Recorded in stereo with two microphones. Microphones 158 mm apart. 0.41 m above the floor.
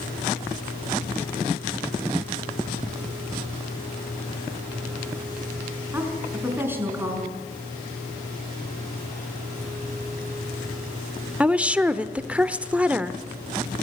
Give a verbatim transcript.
A professional call. I was sure of it. The cursed letter.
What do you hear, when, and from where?
5.9 s a woman speaking: 15° right (ahead or behind), 5 m
11.4 s a woman speaking: 10° right (ahead or behind), 0.8 m